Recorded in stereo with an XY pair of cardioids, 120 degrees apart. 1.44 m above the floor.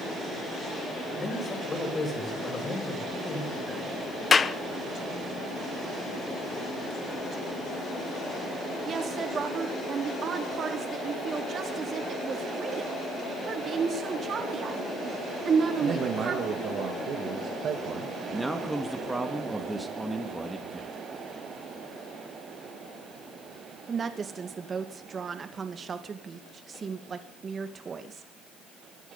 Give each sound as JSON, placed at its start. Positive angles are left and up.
{"t": 1.2, "sound": "a man speaking", "azimuth_deg": 30, "distance_m": 6.0}
{"t": 4.3, "sound": "a clap", "azimuth_deg": 30, "distance_m": 0.8}
{"t": 8.9, "sound": "a woman speaking", "azimuth_deg": -40, "distance_m": 3.5}
{"t": 15.8, "sound": "a man speaking", "azimuth_deg": -55, "distance_m": 1.6}
{"t": 18.3, "sound": "a man speaking", "azimuth_deg": -10, "distance_m": 1.9}
{"t": 23.9, "sound": "a woman speaking", "azimuth_deg": -35, "distance_m": 1.9}